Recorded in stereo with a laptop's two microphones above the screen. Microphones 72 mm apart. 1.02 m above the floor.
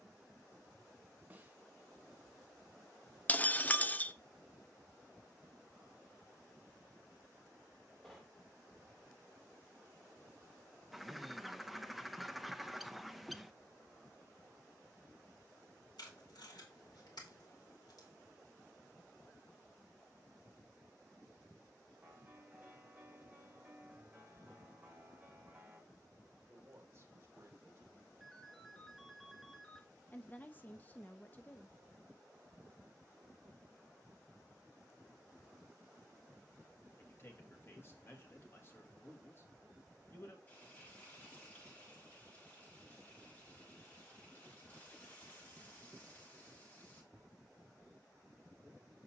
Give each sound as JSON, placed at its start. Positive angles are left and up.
{"t": 1.3, "sound": "a snare drum", "side_deg": -25, "distance_m": 1.5}
{"t": 3.3, "sound": "breaking glass", "side_deg": 20, "distance_m": 0.6}
{"t": 8.0, "sound": "knocking", "side_deg": 0, "distance_m": 3.0}
{"t": 10.9, "sound": "a bird", "side_deg": 0, "distance_m": 0.6}
{"t": 16.0, "sound": "tape being pulled", "side_deg": 75, "distance_m": 2.5}
{"t": 22.0, "sound": "a piano", "side_deg": -15, "distance_m": 3.5}
{"t": 26.5, "sound": "a man speaking", "side_deg": -35, "distance_m": 2.5}
{"t": 28.2, "sound": "a ringtone", "side_deg": 5, "distance_m": 1.8}
{"t": 30.1, "sound": "a woman speaking", "side_deg": 25, "distance_m": 1.1}
{"t": 37.0, "sound": "a man speaking", "side_deg": 35, "distance_m": 1.7}
{"t": 40.5, "sound": "frying", "side_deg": 25, "distance_m": 7.0}
{"t": 47.1, "sound": "a thud", "side_deg": 15, "distance_m": 1.2}